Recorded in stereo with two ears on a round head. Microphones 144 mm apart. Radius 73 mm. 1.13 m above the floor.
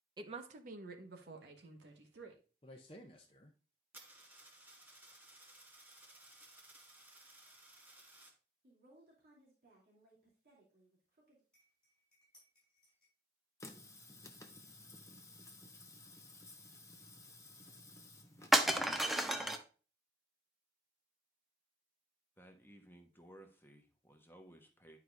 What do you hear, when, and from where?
0.2 s a woman speaking: 25° right (ahead or behind), 0.7 m; by 2.4 s 80° right, 2.5 m
2.6 s a man speaking: 35° left (ahead or behind), 0.6 m
3.9 s a dropped coin: 10° right (ahead or behind), 1.5 m
8.6 s a woman speaking: 60° right (ahead or behind), 2.5 m
11.5 s cutlery clinking: 5° left (ahead or behind), 5.5 m
13.6 s a running tap: 20° left (ahead or behind), 0.8 m
18.5 s breaking glass: centre (ahead or behind), 0.7 m
22.4 s a man speaking: 15° left (ahead or behind), 1.1 m